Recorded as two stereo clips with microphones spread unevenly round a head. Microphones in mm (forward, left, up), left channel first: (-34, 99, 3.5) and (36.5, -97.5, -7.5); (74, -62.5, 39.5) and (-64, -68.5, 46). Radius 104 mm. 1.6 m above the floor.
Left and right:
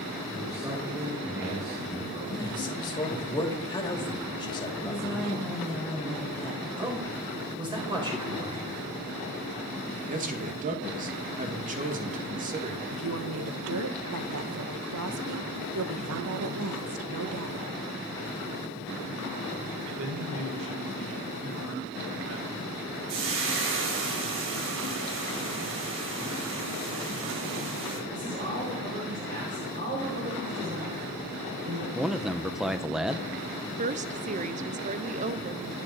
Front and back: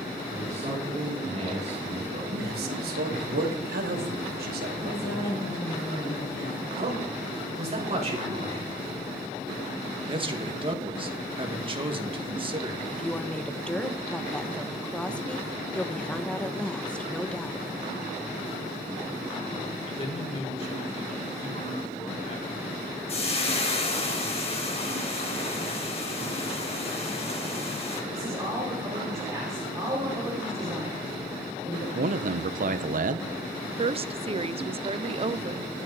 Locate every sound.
0.3 s a man speaking: 145° right, 9 m
2.3 s a man speaking: straight behind, 3 m
4.8 s a woman speaking: 20° left, 7 m
6.8 s a man speaking: 140° right, 5 m
10.1 s a man speaking: 125° right, 2.5 m
12.9 s a woman speaking: 80° right, 1.2 m
19.9 s a man speaking: 45° right, 5.5 m
23.1 s frying: 40° right, 4.5 m
28.1 s a man speaking: 110° right, 6 m
31.9 s a man speaking: 160° right, 1.0 m
33.6 s a woman speaking: 130° right, 0.8 m